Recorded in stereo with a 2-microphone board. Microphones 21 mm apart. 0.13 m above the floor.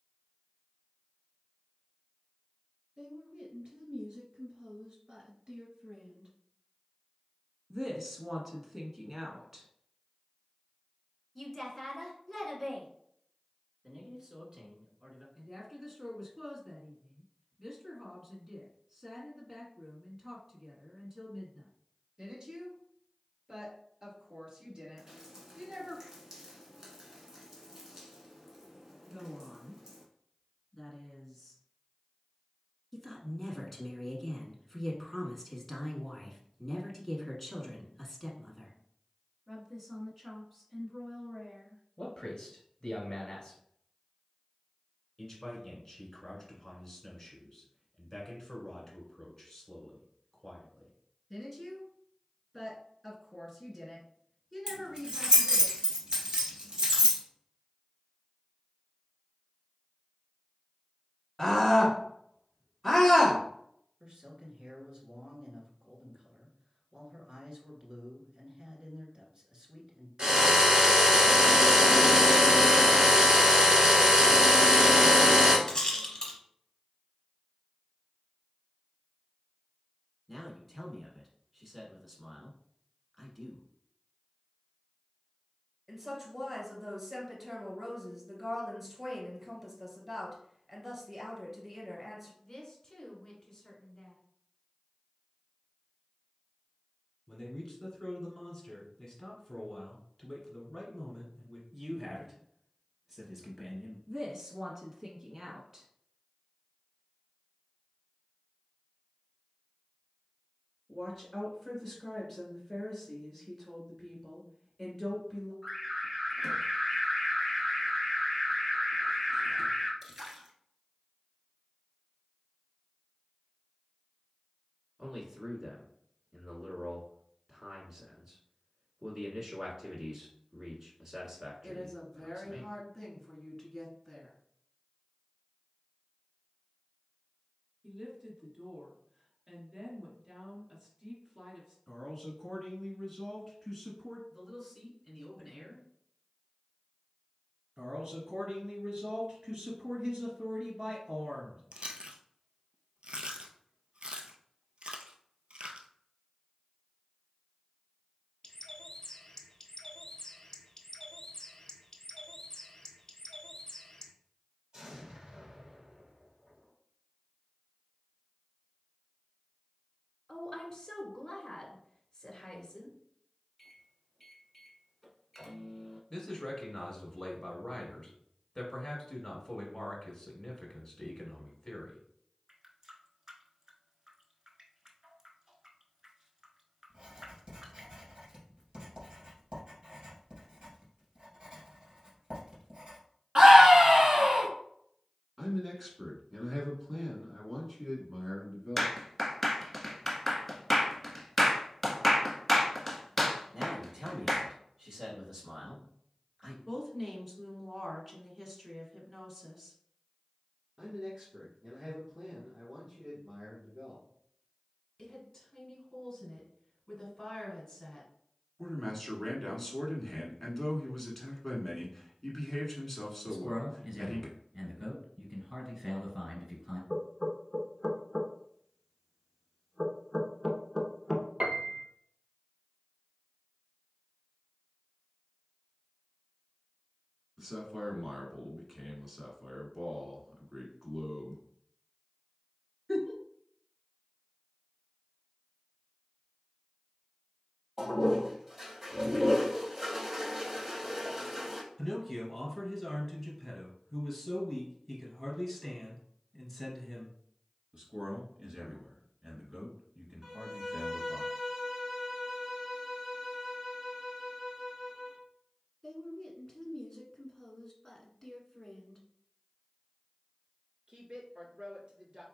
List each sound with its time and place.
3.0 s a woman speaking: 50° right (ahead or behind), 1.7 m
7.7 s a woman speaking: 15° right (ahead or behind), 1.1 m
11.3 s a woman speaking: centre (ahead or behind), 1.4 m
13.8 s a man speaking: 35° right (ahead or behind), 1.6 m
15.3 s a woman speaking: 20° right (ahead or behind), 1.5 m
22.2 s a woman speaking: 40° right (ahead or behind), 2.5 m
25.0 s dripping: 20° right (ahead or behind), 1.4 m
29.1 s a woman speaking: 10° left (ahead or behind), 1.5 m
32.9 s a woman speaking: 10° left (ahead or behind), 1.1 m
39.5 s a woman speaking: 15° right (ahead or behind), 1.3 m
42.0 s a man speaking: 20° left (ahead or behind), 1.2 m
45.2 s a man speaking: 25° left (ahead or behind), 1.6 m
51.3 s a woman speaking: centre (ahead or behind), 2 m
54.7 s keys jangling: 40° right (ahead or behind), 1.8 m
61.4 s a scream: centre (ahead or behind), 1.3 m
64.0 s a man speaking: 45° right (ahead or behind), 1.4 m
70.2 s a drill: 40° right (ahead or behind), 1.4 m
75.7 s a rattle: 30° left (ahead or behind), 1.5 m
80.3 s a man speaking: centre (ahead or behind), 1.1 m
85.9 s a woman speaking: 10° right (ahead or behind), 1.8 m
92.4 s a woman speaking: 30° left (ahead or behind), 1.3 m
97.3 s a man speaking: 25° left (ahead or behind), 1.6 m
101.7 s a man speaking: 15° right (ahead or behind), 2 m
104.1 s a woman speaking: 20° right (ahead or behind), 1.0 m
110.9 s a woman speaking: 5° right (ahead or behind), 1.7 m
115.6 s an alarm: centre (ahead or behind), 2.5 m
120.0 s a splash: 15° right (ahead or behind), 1.0 m
125.0 s a man speaking: 25° right (ahead or behind), 1.4 m
131.6 s a woman speaking: 15° left (ahead or behind), 1.7 m
137.8 s a woman speaking: 30° right (ahead or behind), 1.9 m
141.9 s a man speaking: 10° left (ahead or behind), 1.4 m
144.3 s a man speaking: 10° right (ahead or behind), 1.9 m
147.8 s a man speaking: 45° right (ahead or behind), 2 m
151.7 s chewing: 70° right (ahead or behind), 0.6 m
158.4 s a bird: 25° left (ahead or behind), 0.5 m
164.7 s an explosion: 40° right (ahead or behind), 2.5 m
170.3 s a woman speaking: 25° left (ahead or behind), 1.3 m
173.6 s a microwave: centre (ahead or behind), 1.3 m
176.1 s a man speaking: 25° left (ahead or behind), 1.1 m
182.5 s a running tap: 30° right (ahead or behind), 1.0 m
186.9 s writing: 50° right (ahead or behind), 2 m
193.3 s a scream: 35° right (ahead or behind), 1.2 m
195.4 s a man speaking: 5° right (ahead or behind), 1.5 m
198.8 s a clap: 5° left (ahead or behind), 1.2 m
203.5 s a man speaking: 25° right (ahead or behind), 2.5 m
206.7 s a woman speaking: 15° right (ahead or behind), 1.3 m
210.8 s a man speaking: 20° right (ahead or behind), 1.6 m
215.0 s a woman speaking: 25° left (ahead or behind), 1.8 m
218.6 s a man speaking: 15° left (ahead or behind), 1.1 m
223.3 s a man speaking: 25° right (ahead or behind), 1.7 m
226.9 s knocking: 5° right (ahead or behind), 0.9 m
231.4 s a piano: 80° right, 0.6 m
237.4 s a man speaking: 20° right (ahead or behind), 1.3 m
242.9 s a giggle: 15° left (ahead or behind), 0.8 m
247.8 s a toilet flushing: 20° right (ahead or behind), 2.5 m
251.8 s a man speaking: 5° right (ahead or behind), 1.7 m
257.7 s a man speaking: 40° right (ahead or behind), 2 m
260.2 s a violin: 15° right (ahead or behind), 0.9 m
265.8 s a woman speaking: 20° left (ahead or behind), 1.1 m
270.9 s a woman speaking: 45° right (ahead or behind), 1.6 m